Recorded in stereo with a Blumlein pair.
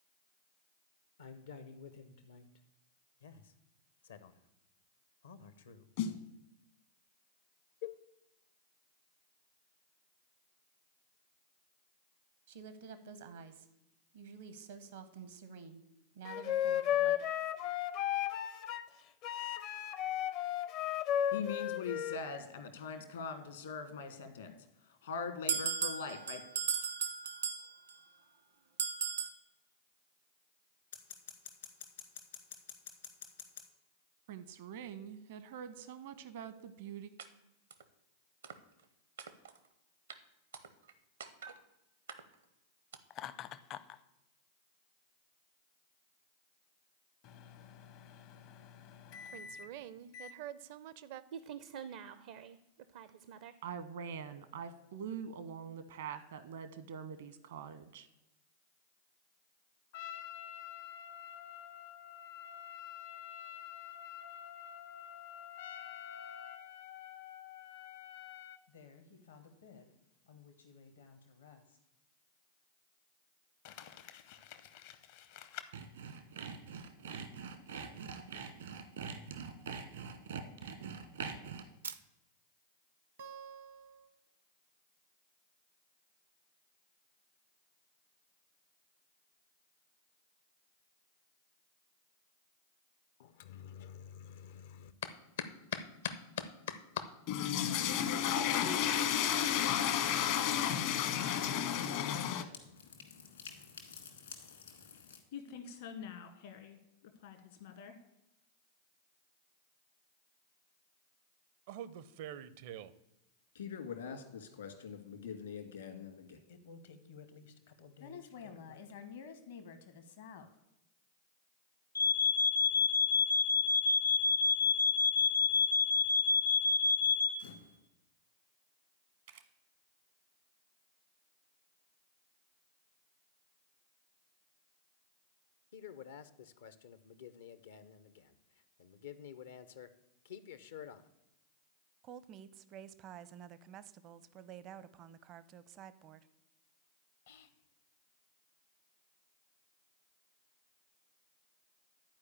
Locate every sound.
1.2 s a man speaking: 70° left, 0.7 m
3.2 s a man speaking: 70° left, 0.9 m
6.0 s a snare drum: 55° left, 1.0 m
7.8 s a cowbell: 50° left, 0.6 m
12.5 s a woman speaking: 65° right, 0.9 m
16.2 s a flute: 40° left, 0.6 m
21.3 s a woman speaking: 65° left, 1.5 m
25.5 s a bell: 65° right, 1.0 m
30.9 s scissors: 65° left, 1.6 m
34.3 s a woman speaking: 50° right, 0.8 m
37.2 s chopping: 65° right, 0.8 m
43.1 s laughter: 35° left, 0.6 m
47.2 s a microwave: 45° left, 0.7 m
49.3 s a woman speaking: 50° right, 0.5 m
51.3 s a woman speaking: 50° right, 0.5 m
53.6 s a woman speaking: 60° right, 0.9 m
59.9 s a trumpet: 55° left, 1.1 m
65.6 s a trumpet: 70° left, 1.2 m
68.7 s a woman speaking: 70° left, 1.1 m
73.7 s crumpling: 50° left, 0.8 m
75.7 s sawing: 65° right, 1.0 m
81.8 s a camera shutter: 70° right, 0.5 m
83.2 s a guitar: 60° right, 0.8 m
93.2 s a microwave: 55° left, 0.5 m
95.0 s a clap: 60° left, 0.7 m
97.3 s a toilet flushing: 50° left, 0.9 m
102.5 s dripping: 70° left, 1.8 m
105.3 s a woman speaking: 60° left, 1.3 m
111.7 s a man speaking: 50° right, 0.6 m
113.5 s a man speaking: 70° left, 1.7 m
116.5 s a man speaking: 70° left, 1.1 m
118.0 s a woman speaking: 55° left, 1.0 m
122.0 s an alarm: 70° left, 2 m
127.4 s a camera shutter: 65° left, 1.5 m
129.3 s a camera shutter: 55° right, 0.8 m
135.7 s a man speaking: 60° left, 0.6 m
142.0 s a woman speaking: 35° right, 0.6 m
147.3 s whispering: 60° left, 0.9 m